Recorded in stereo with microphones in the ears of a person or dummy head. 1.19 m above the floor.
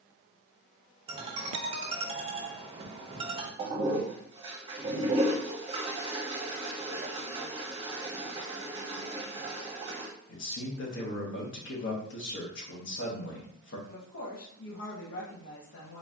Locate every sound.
1.1 s a ringtone: 25° right (ahead or behind), 0.6 m
3.6 s a toilet flushing: 30° right (ahead or behind), 0.8 m
10.3 s a man speaking: 60° left (ahead or behind), 1.1 m
13.9 s a woman speaking: 80° left, 1.3 m